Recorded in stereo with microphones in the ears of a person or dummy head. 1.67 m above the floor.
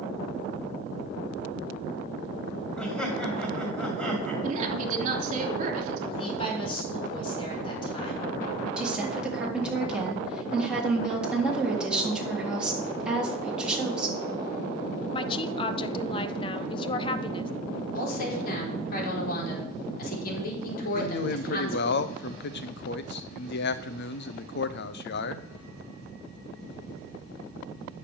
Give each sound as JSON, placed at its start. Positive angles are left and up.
{"t": 2.8, "sound": "laughter", "side_deg": 5, "distance_m": 2.5}
{"t": 4.4, "sound": "a woman speaking", "side_deg": -50, "distance_m": 3.0}
{"t": 6.1, "sound": "a woman speaking", "side_deg": 30, "distance_m": 3.5}
{"t": 8.8, "sound": "a woman speaking", "side_deg": -5, "distance_m": 3.5}
{"t": 15.1, "sound": "a woman speaking", "side_deg": 25, "distance_m": 1.0}
{"t": 17.9, "sound": "a woman speaking", "side_deg": 50, "distance_m": 4.5}
{"t": 20.9, "sound": "a man speaking", "side_deg": 60, "distance_m": 0.7}